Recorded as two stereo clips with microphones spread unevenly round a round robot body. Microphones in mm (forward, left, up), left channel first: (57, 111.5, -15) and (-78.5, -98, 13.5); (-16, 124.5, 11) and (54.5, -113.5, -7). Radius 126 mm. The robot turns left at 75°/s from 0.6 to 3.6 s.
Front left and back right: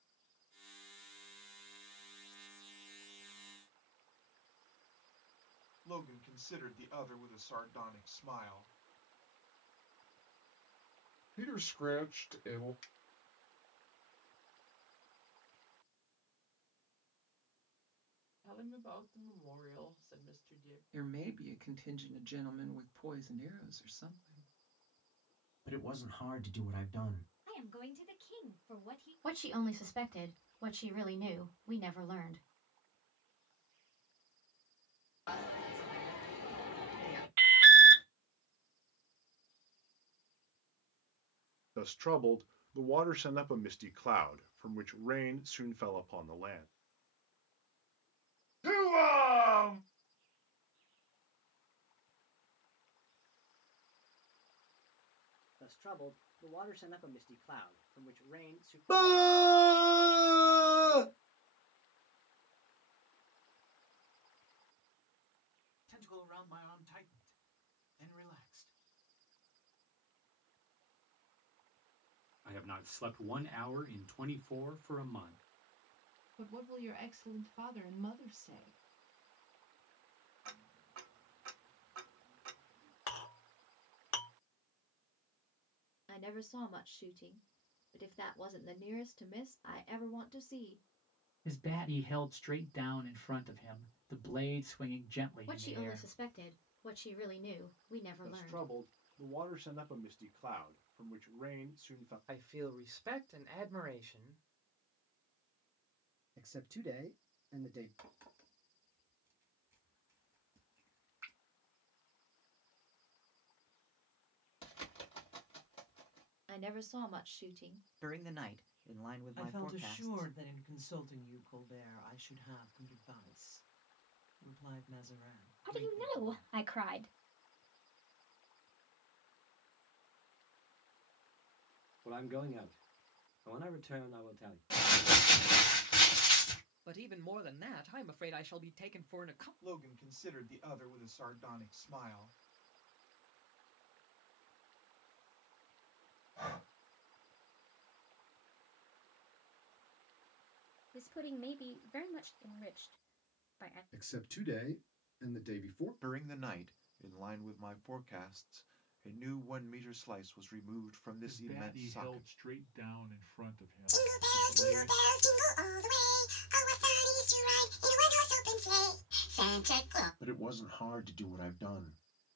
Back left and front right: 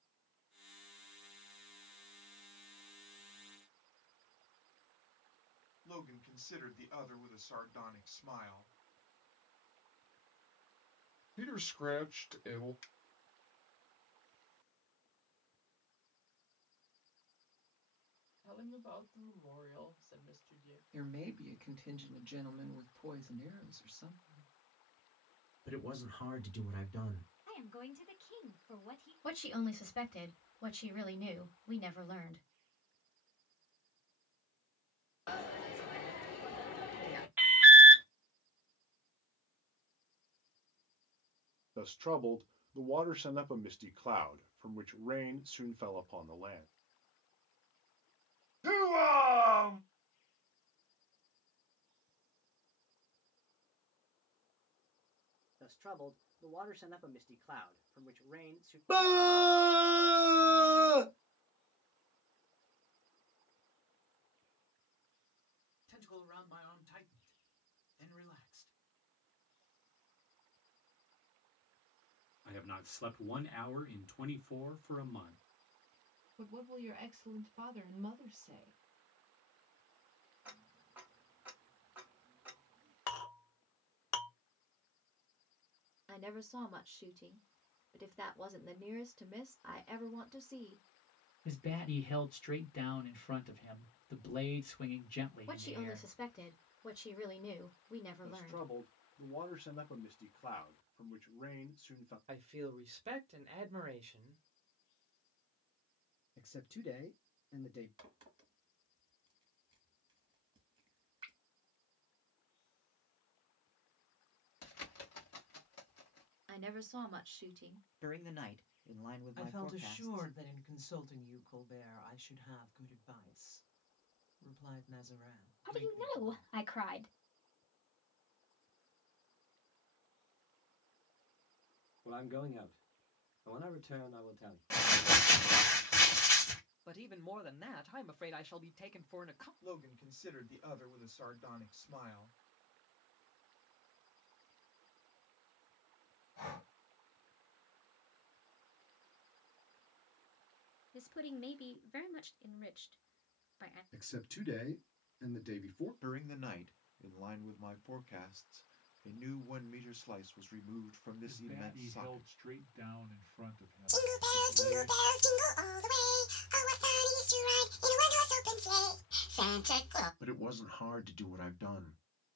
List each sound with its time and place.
5.8 s a man speaking: 115° left, 1.5 m
11.4 s a man speaking: 15° left, 0.9 m
12.8 s a finger snap: 75° left, 0.8 m
18.4 s a woman speaking: 145° left, 1.5 m
20.9 s a woman speaking: 155° right, 1.5 m
25.6 s a man speaking: 125° left, 1.9 m
27.5 s a woman speaking: 65° left, 1.1 m
29.2 s a woman speaking: 140° left, 1.7 m
35.3 s a dropped coin: 75° left, 0.7 m
37.4 s an alarm: 155° right, 1.0 m
41.8 s a man speaking: 120° right, 0.5 m
48.6 s a shout: 15° right, 0.9 m
55.6 s a man speaking: straight ahead, 0.5 m
58.9 s a scream: 5° right, 0.6 m
65.9 s a man speaking: 75° left, 1.2 m
72.5 s a man speaking: 150° left, 1.3 m
76.4 s a woman speaking: 75° right, 1.0 m
80.5 s ticking: 160° right, 0.8 m
83.1 s a clink: 85° left, 0.8 m
86.1 s a woman speaking: 10° left, 0.6 m
91.5 s a man speaking: 105° left, 1.0 m
95.5 s a woman speaking: 35° left, 0.7 m
98.2 s a man speaking: 165° left, 0.7 m
102.3 s a man speaking: 45° right, 0.7 m
106.4 s a man speaking: 160° left, 0.5 m
108.0 s a crack: 40° right, 1.2 m
114.6 s a bird: 115° left, 1.3 m
116.5 s a woman speaking: 60° right, 0.6 m
118.0 s a man speaking: 135° left, 0.6 m
119.4 s a woman speaking: 85° left, 1.1 m
125.7 s a woman speaking: 170° left, 0.6 m
132.1 s a man speaking: 135° left, 1.0 m
134.7 s crumpling: 30° left, 0.9 m
136.9 s a man speaking: 160° right, 0.5 m
139.6 s a man speaking: 145° left, 1.7 m
146.4 s breathing: 135° left, 1.7 m
150.9 s a woman speaking: 125° left, 0.6 m
153.9 s a man speaking: 70° left, 1.8 m
156.0 s a man speaking: 140° left, 0.5 m
161.2 s a man speaking: 135° right, 0.9 m
163.9 s singing: 45° left, 0.7 m
170.2 s a man speaking: 125° left, 0.9 m